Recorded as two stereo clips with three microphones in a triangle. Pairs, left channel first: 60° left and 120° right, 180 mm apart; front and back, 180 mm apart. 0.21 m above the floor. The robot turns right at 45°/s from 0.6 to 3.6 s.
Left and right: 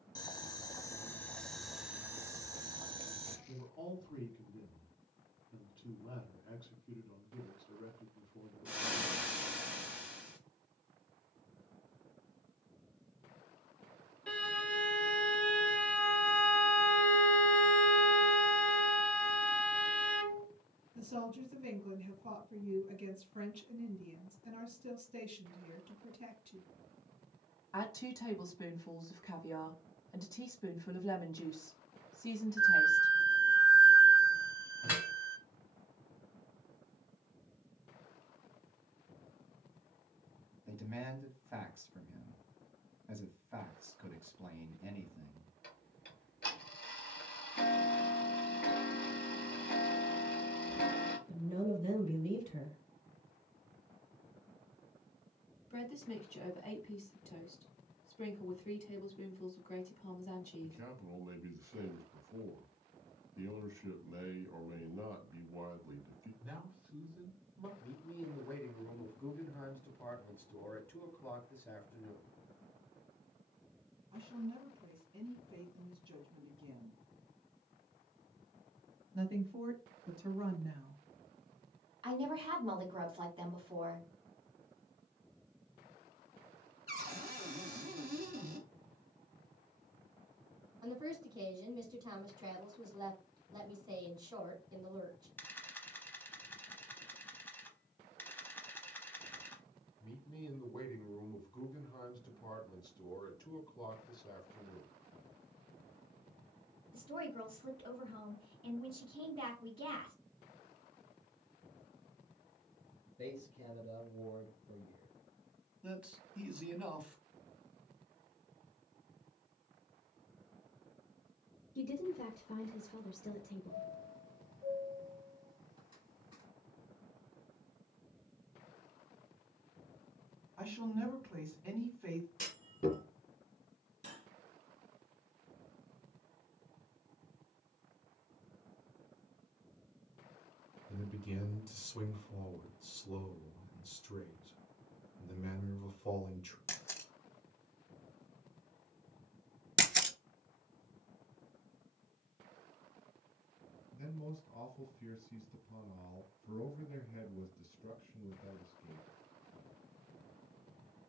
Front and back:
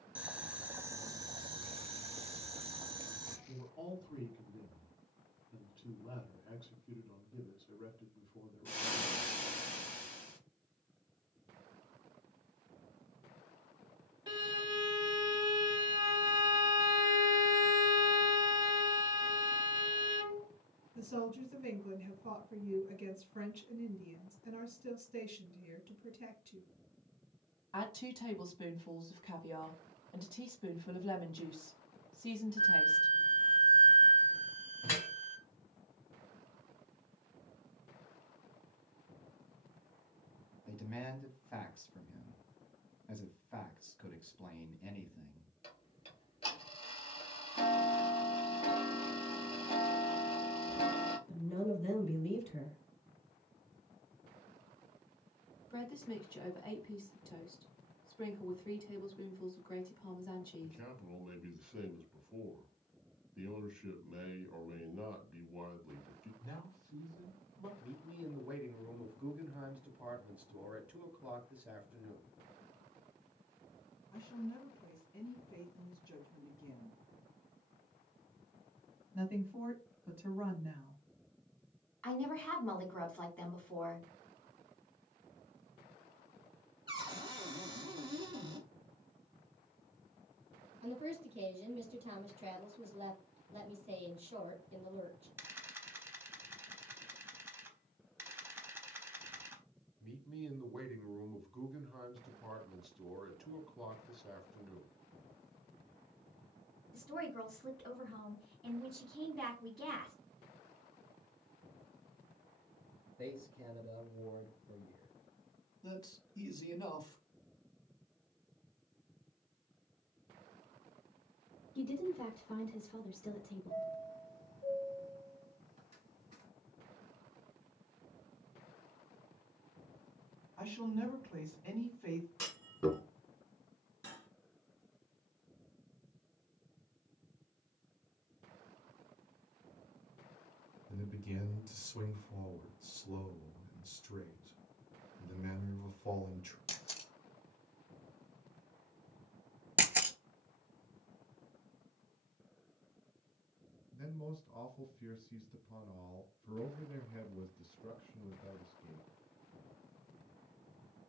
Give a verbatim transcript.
When all three condemned, and the two latter executed on gibbets erected before their The soldiers of England have fought for you against French and Indians, and are still stationed here to protect you. Add two tablespoonfuls of caviar and a teaspoonful of lemon juice. Season to taste. They demanded facts from him, as if facts could explain anything. None of them believed her. Spread this mixture over eight pieces of toast. Sprinkle with three tablespoonfuls of grated Parmesan cheese. The capital may be the same as before. The ownership may or may not be widely diffused. Now, Susan, meet me in the waiting room of Guggenheim's department store at two o'clock this afternoon. I shall never place any faith in his judgment again. Nothing for it but to run now. I never had mully grubs like them before. On the first occasion, Mister Thomas Traddles was left, let me say in short, in the lurch. Meet me in the waiting room of Guggenheim's department store at two o'clock this afternoon. The story girl slipped over home, and when she came back, we gasped. Face Canada Ward for year. That's easy enough. You did in fact find his father still at table. I shall never place any faith. And it began to swing forward, slow and straight, in the manner of a falling tree. Then most awful fear seized upon all, for over their head was destruction without escape.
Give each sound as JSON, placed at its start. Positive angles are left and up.
{"t": 0.1, "sound": "boiling", "azimuth_deg": 105, "distance_m": 0.5}
{"t": 3.5, "sound": "a man speaking", "azimuth_deg": 20, "distance_m": 1.9}
{"t": 8.7, "sound": "frying", "azimuth_deg": -55, "distance_m": 1.2}
{"t": 14.3, "sound": "a violin", "azimuth_deg": 135, "distance_m": 0.6}
{"t": 20.9, "sound": "a woman speaking", "azimuth_deg": -150, "distance_m": 1.7}
{"t": 27.7, "sound": "a woman speaking", "azimuth_deg": 20, "distance_m": 1.0}
{"t": 32.6, "sound": "a flute", "azimuth_deg": -40, "distance_m": 1.1}
{"t": 34.8, "sound": "dripping", "azimuth_deg": -55, "distance_m": 1.5}
{"t": 40.7, "sound": "a man speaking", "azimuth_deg": -65, "distance_m": 1.1}
{"t": 45.6, "sound": "ticking", "azimuth_deg": 60, "distance_m": 0.7}
{"t": 51.3, "sound": "a woman speaking", "azimuth_deg": 35, "distance_m": 2.0}
{"t": 55.7, "sound": "a woman speaking", "azimuth_deg": 50, "distance_m": 1.9}
{"t": 60.6, "sound": "a man speaking", "azimuth_deg": -105, "distance_m": 1.0}
{"t": 66.4, "sound": "a man speaking", "azimuth_deg": -45, "distance_m": 1.5}
{"t": 67.8, "sound": "a man speaking", "azimuth_deg": 115, "distance_m": 1.1}
{"t": 74.1, "sound": "a woman speaking", "azimuth_deg": -70, "distance_m": 1.5}
{"t": 79.1, "sound": "a woman speaking", "azimuth_deg": -115, "distance_m": 1.3}
{"t": 82.0, "sound": "a woman speaking", "azimuth_deg": -80, "distance_m": 1.9}
{"t": 86.9, "sound": "a cupboard door", "azimuth_deg": -125, "distance_m": 1.2}
{"t": 90.8, "sound": "a woman speaking", "azimuth_deg": -165, "distance_m": 1.8}
{"t": 95.4, "sound": "a camera shutter", "azimuth_deg": 120, "distance_m": 0.6}
{"t": 100.0, "sound": "a man speaking", "azimuth_deg": 95, "distance_m": 1.2}
{"t": 106.9, "sound": "a woman speaking", "azimuth_deg": -90, "distance_m": 1.7}
{"t": 113.2, "sound": "a man speaking", "azimuth_deg": 15, "distance_m": 2.5}
{"t": 115.8, "sound": "a man speaking", "azimuth_deg": -40, "distance_m": 1.1}
{"t": 121.8, "sound": "a woman speaking", "azimuth_deg": 55, "distance_m": 1.6}
{"t": 123.7, "sound": "a chime", "azimuth_deg": -165, "distance_m": 1.5}
{"t": 130.6, "sound": "a woman speaking", "azimuth_deg": -60, "distance_m": 1.7}
{"t": 132.4, "sound": "a clunk", "azimuth_deg": 75, "distance_m": 2.0}
{"t": 134.0, "sound": "cutlery clinking", "azimuth_deg": -75, "distance_m": 1.6}
{"t": 140.9, "sound": "a man speaking", "azimuth_deg": 25, "distance_m": 2.0}
{"t": 146.7, "sound": "a camera shutter", "azimuth_deg": -5, "distance_m": 0.6}
{"t": 149.8, "sound": "a camera shutter", "azimuth_deg": -100, "distance_m": 0.6}
{"t": 153.9, "sound": "a man speaking", "azimuth_deg": 55, "distance_m": 2.0}